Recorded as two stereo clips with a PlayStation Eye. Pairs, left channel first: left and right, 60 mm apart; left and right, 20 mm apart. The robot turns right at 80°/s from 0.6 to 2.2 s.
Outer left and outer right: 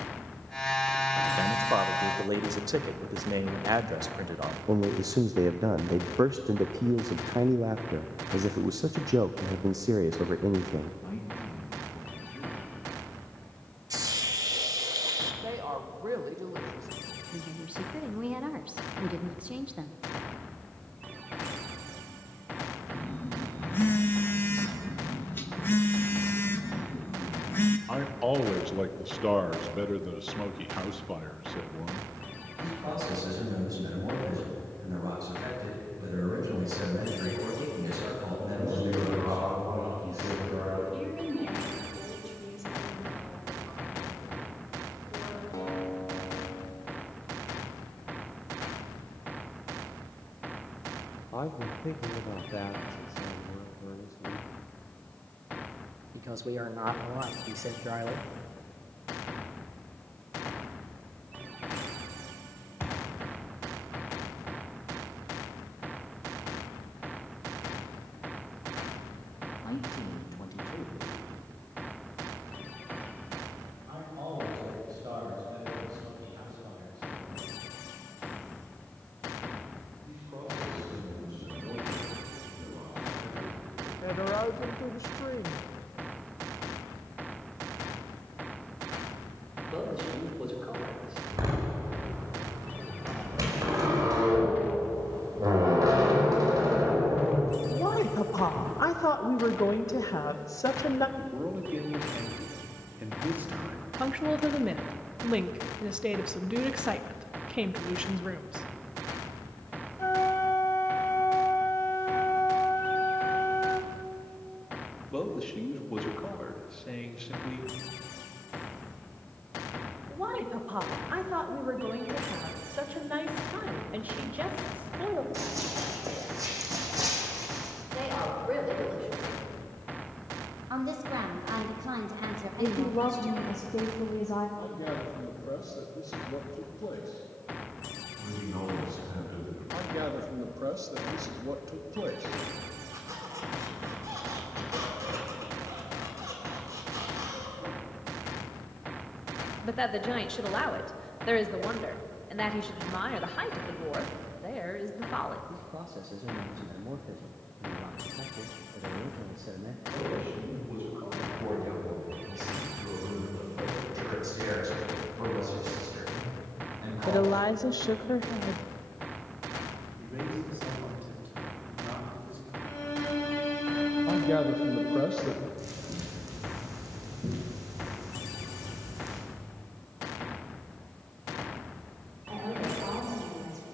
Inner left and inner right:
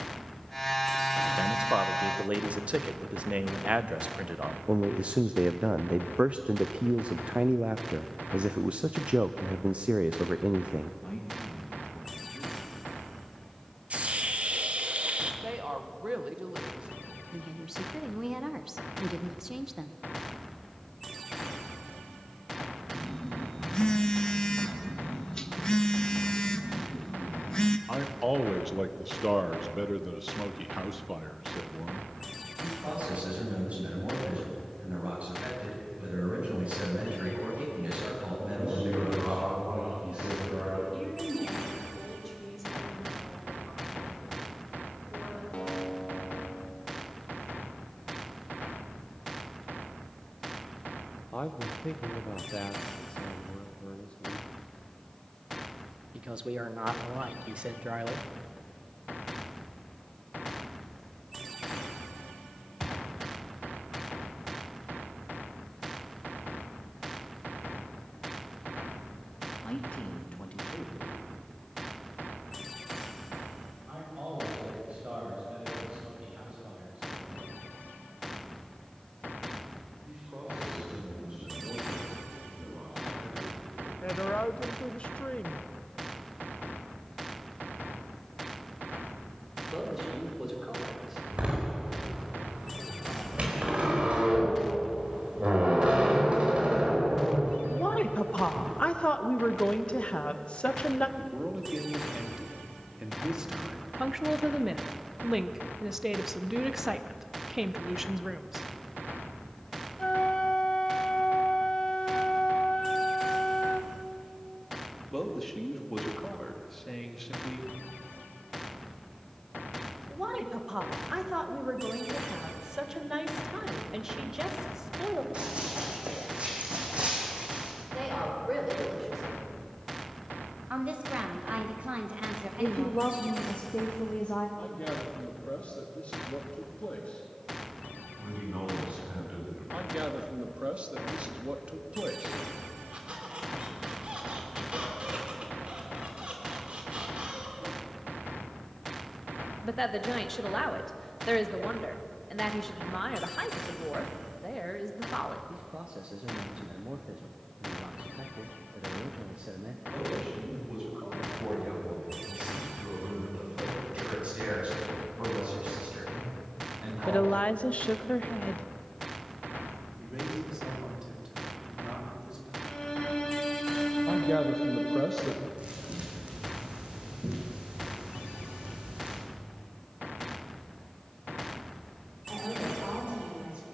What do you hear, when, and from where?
1.4 s a man speaking: 160° right, 1.0 m; by 4.6 s 95° right, 1.0 m
4.7 s a man speaking: 70° right (ahead or behind), 0.5 m
11.0 s a man speaking: 40° left (ahead or behind), 3 m
13.9 s a hiss: 80° right, 1.2 m
15.4 s a woman speaking: 60° right (ahead or behind), 1.7 m
17.3 s a woman speaking: 20° right (ahead or behind), 0.9 m
22.9 s a phone buzzing: 35° left (ahead or behind), 1.2 m
27.9 s a man speaking: 5° right (ahead or behind), 1.0 m
32.6 s a man speaking: 75° right (ahead or behind), 8.5 m
38.4 s a man speaking: 70° right (ahead or behind), 8 m
40.9 s a woman speaking: 5° right (ahead or behind), 5.5 m
45.5 s a guitar: 65° left (ahead or behind), 3 m
51.3 s a man speaking: 55° left (ahead or behind), 0.6 m
56.1 s a man speaking: 55° right (ahead or behind), 1.1 m
62.8 s a thud: 40° left (ahead or behind), 1.9 m
69.6 s a man speaking: 80° left, 2.5 m
73.9 s a man speaking: 75° right (ahead or behind), 7.5 m
80.0 s a man speaking: 85° right, 5.5 m
84.0 s a woman speaking: 60° left (ahead or behind), 0.8 m
89.7 s a man speaking: 15° right (ahead or behind), 5 m
91.3 s a door slam: 70° right (ahead or behind), 5 m
97.7 s a woman speaking: 65° left (ahead or behind), 1.4 m
101.2 s a man speaking: 30° right (ahead or behind), 2 m
104.0 s a woman speaking: 15° right (ahead or behind), 1.0 m
110.0 s a flute: 45° left (ahead or behind), 1.3 m
115.1 s a man speaking: 10° left (ahead or behind), 2 m
120.1 s a woman speaking: 25° right (ahead or behind), 1.8 m
125.3 s running footsteps: 55° right (ahead or behind), 5 m; by 127.8 s 70° right (ahead or behind), 5 m
127.9 s a woman speaking: 15° right (ahead or behind), 5 m
130.7 s a woman speaking: 85° right, 2 m
132.6 s a woman speaking: 65° left (ahead or behind), 1.5 m
134.6 s a man speaking: 75° left (ahead or behind), 2.5 m
138.2 s a man speaking: 90° right, 9 m
139.7 s a man speaking: 65° right (ahead or behind), 1.9 m
142.9 s a squeak: 60° right (ahead or behind), 3 m
149.6 s a woman speaking: 10° left (ahead or behind), 1.6 m
155.5 s a man speaking: 65° right (ahead or behind), 1.2 m
159.9 s a man speaking: 35° right (ahead or behind), 8.5 m
161.2 s a man speaking: 75° right (ahead or behind), 9 m
167.1 s a woman speaking: 80° left, 0.7 m
170.0 s a man speaking: 30° right (ahead or behind), 4 m
172.6 s a violin: 55° left (ahead or behind), 3.5 m
174.1 s a man speaking: 15° left (ahead or behind), 1.1 m
175.6 s a thud: 70° right (ahead or behind), 6 m
182.3 s a woman speaking: 75° right (ahead or behind), 6.5 m